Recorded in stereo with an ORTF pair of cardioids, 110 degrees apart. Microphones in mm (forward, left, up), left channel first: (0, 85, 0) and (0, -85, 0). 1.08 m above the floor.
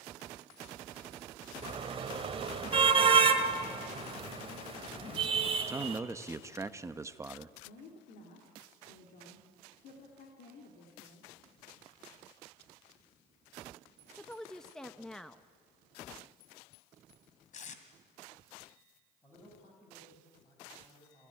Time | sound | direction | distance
1.6 | a car horn | 35° right | 2 m
5.7 | a man speaking | 15° right | 1.1 m
7.7 | a woman speaking | 65° left | 4 m
14.1 | a woman speaking | 5° left | 0.8 m
17.5 | tape being pulled | 50° left | 2 m
19.2 | a man speaking | 15° left | 7 m